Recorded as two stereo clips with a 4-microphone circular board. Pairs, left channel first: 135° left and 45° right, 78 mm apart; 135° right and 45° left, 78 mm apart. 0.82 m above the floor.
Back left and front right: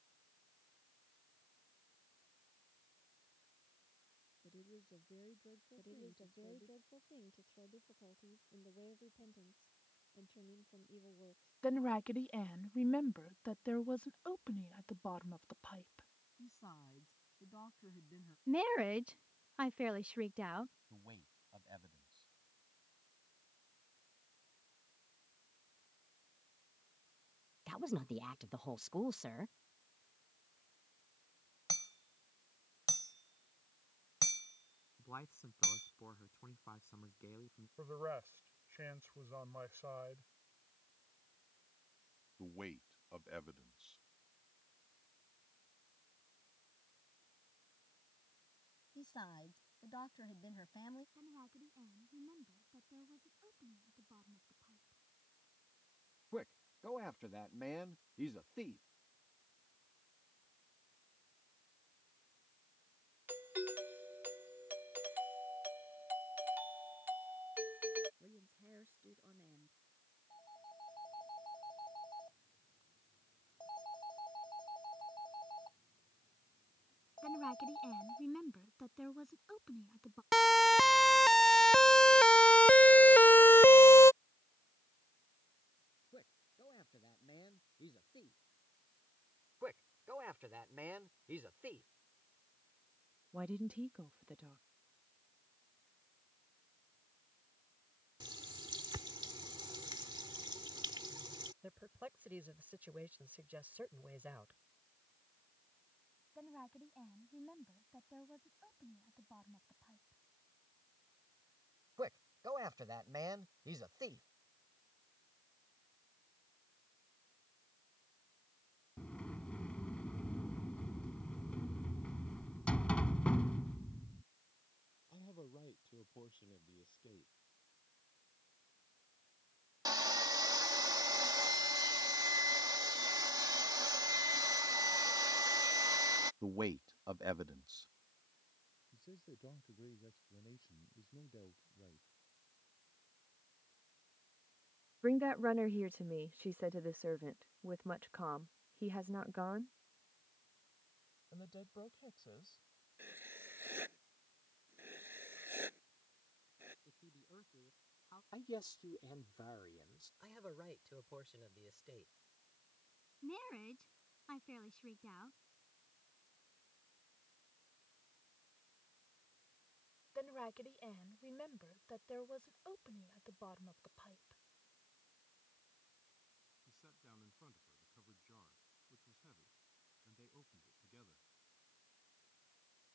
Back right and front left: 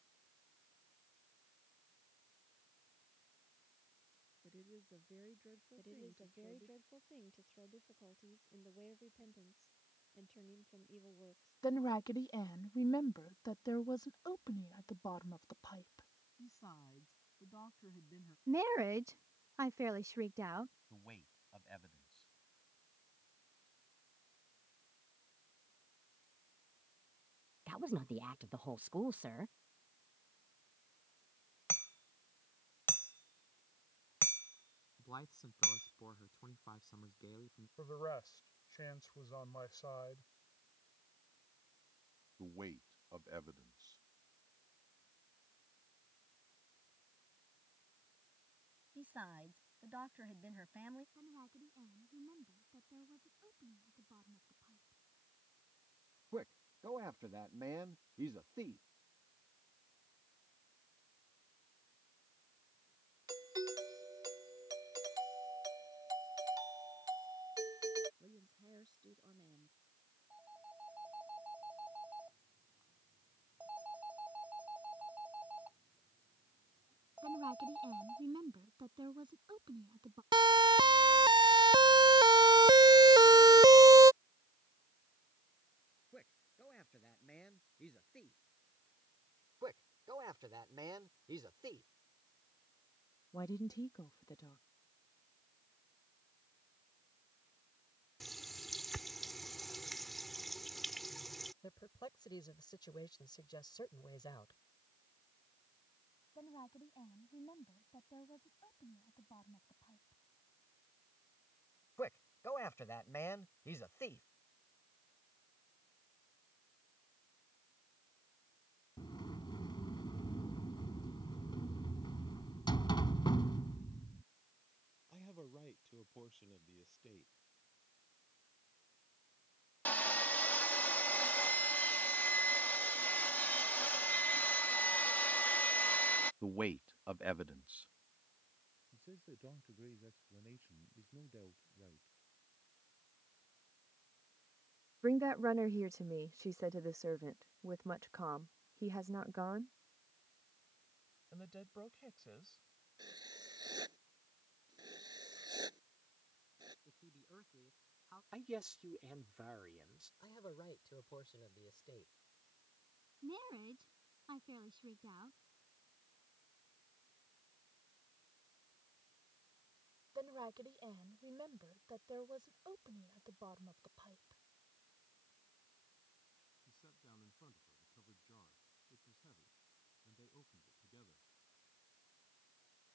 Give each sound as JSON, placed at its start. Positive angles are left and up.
{"t": 4.4, "sound": "a woman speaking", "azimuth_deg": 115}
{"t": 5.8, "sound": "a woman speaking", "azimuth_deg": 140}
{"t": 11.6, "sound": "a woman speaking", "azimuth_deg": -155}
{"t": 16.4, "sound": "a woman speaking", "azimuth_deg": 180}
{"t": 18.5, "sound": "a woman speaking", "azimuth_deg": 20}
{"t": 20.9, "sound": "a man speaking", "azimuth_deg": -50}
{"t": 27.7, "sound": "a woman speaking", "azimuth_deg": 30}
{"t": 31.7, "sound": "hammering", "azimuth_deg": 165}
{"t": 35.0, "sound": "a man speaking", "azimuth_deg": -170}
{"t": 37.8, "sound": "a man speaking", "azimuth_deg": -105}
{"t": 42.4, "sound": "a man speaking", "azimuth_deg": 35}
{"t": 49.0, "sound": "a woman speaking", "azimuth_deg": 115}
{"t": 51.1, "sound": "a woman speaking", "azimuth_deg": -5}
{"t": 56.3, "sound": "a man speaking", "azimuth_deg": 45}
{"t": 63.3, "sound": "a doorbell", "azimuth_deg": 15}
{"t": 68.2, "sound": "a woman speaking", "azimuth_deg": 15}
{"t": 70.3, "sound": "a phone ringing", "azimuth_deg": 115}
{"t": 77.2, "sound": "a woman speaking", "azimuth_deg": 45}
{"t": 80.3, "sound": "a siren", "azimuth_deg": 40}
{"t": 86.1, "sound": "a man speaking", "azimuth_deg": 145}
{"t": 89.6, "sound": "a man speaking", "azimuth_deg": 20}
{"t": 93.3, "sound": "a woman speaking", "azimuth_deg": -115}
{"t": 98.2, "sound": "a running tap", "azimuth_deg": -45}
{"t": 101.6, "sound": "a man speaking", "azimuth_deg": -115}
{"t": 106.3, "sound": "a woman speaking", "azimuth_deg": -135}
{"t": 112.0, "sound": "a man speaking", "azimuth_deg": -80}
{"t": 119.0, "sound": "a sliding door", "azimuth_deg": -150}
{"t": 125.1, "sound": "a man speaking", "azimuth_deg": 140}
{"t": 129.8, "sound": "sawing", "azimuth_deg": -70}
{"t": 136.4, "sound": "a man speaking", "azimuth_deg": -25}
{"t": 138.9, "sound": "a man speaking", "azimuth_deg": 110}
{"t": 145.0, "sound": "a woman speaking", "azimuth_deg": 10}
{"t": 151.3, "sound": "a woman speaking", "azimuth_deg": 140}
{"t": 153.0, "sound": "writing", "azimuth_deg": 15}
{"t": 156.8, "sound": "a man speaking", "azimuth_deg": 135}
{"t": 158.3, "sound": "a man speaking", "azimuth_deg": 125}
{"t": 160.2, "sound": "a man speaking", "azimuth_deg": -130}
{"t": 163.2, "sound": "a woman speaking", "azimuth_deg": 55}
{"t": 170.2, "sound": "a woman speaking", "azimuth_deg": 60}
{"t": 176.7, "sound": "a man speaking", "azimuth_deg": -130}